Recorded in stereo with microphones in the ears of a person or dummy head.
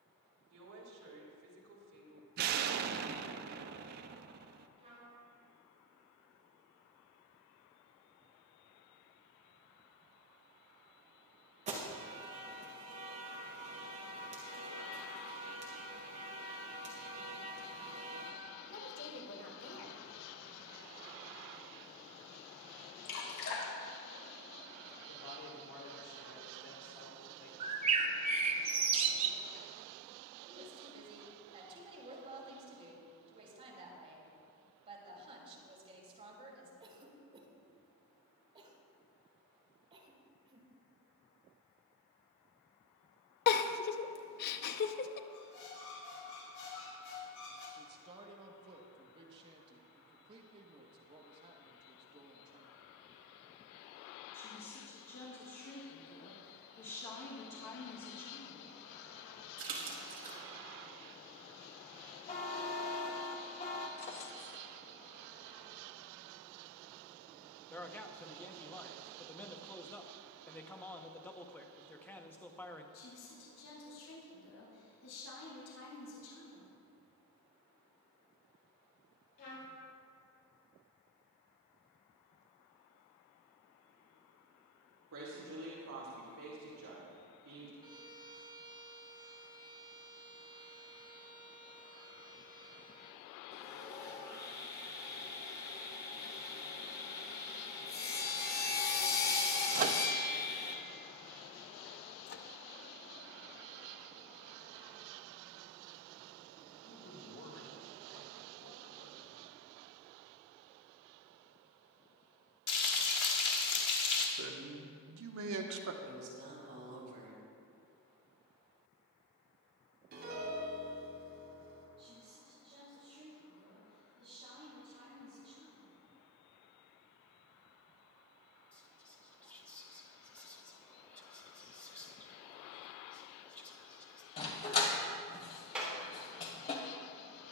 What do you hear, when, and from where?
0.5 s a woman speaking: 85° right, 3.5 m
2.4 s an explosion: 50° right (ahead or behind), 0.5 m
4.8 s a trumpet: 40° right (ahead or behind), 4.5 m
11.7 s an alarm: 25° right (ahead or behind), 0.9 m
18.6 s a woman speaking: 65° left (ahead or behind), 2.5 m
23.1 s dripping: 65° left (ahead or behind), 3 m
25.1 s a man speaking: 65° left (ahead or behind), 1.7 m
27.6 s a bird: 40° right (ahead or behind), 0.8 m
30.5 s a woman speaking: 35° right (ahead or behind), 2.5 m
36.8 s a cough: 30° right (ahead or behind), 1.9 m
43.5 s a giggle: 45° left (ahead or behind), 0.7 m
45.3 s a squeak: 75° left (ahead or behind), 3.5 m
47.8 s a man speaking: 35° right (ahead or behind), 1.1 m
54.3 s a woman speaking: 55° left (ahead or behind), 1.8 m
59.6 s a splash: 50° right (ahead or behind), 2 m
62.3 s a buzzer: 40° left (ahead or behind), 1.1 m
64.0 s a drawer: 35° left (ahead or behind), 0.7 m
67.7 s a man speaking: 15° left (ahead or behind), 0.8 m
72.9 s a woman speaking: 80° left, 2.5 m
79.4 s a trumpet: 50° left (ahead or behind), 4 m
85.1 s a woman speaking: 80° right, 1.9 m
87.8 s a violin: 15° right (ahead or behind), 0.7 m
93.5 s sawing: 50° left (ahead or behind), 1.2 m
99.8 s a microwave: 35° right (ahead or behind), 0.5 m
102.3 s a microwave: 55° left (ahead or behind), 0.6 m
106.8 s a man speaking: 65° left (ahead or behind), 2.5 m
112.7 s frying: 60° left (ahead or behind), 1.3 m
114.4 s a man speaking: 60° right (ahead or behind), 1.2 m
116.0 s a man speaking: 50° right (ahead or behind), 3.5 m
120.1 s a piano: 60° right (ahead or behind), 3 m
122.0 s a woman speaking: 35° right (ahead or behind), 4 m
128.7 s whispering: 5° left (ahead or behind), 1.4 m
134.4 s a dog barking: 25° left (ahead or behind), 1.8 m
135.8 s a clap: 10° right (ahead or behind), 3 m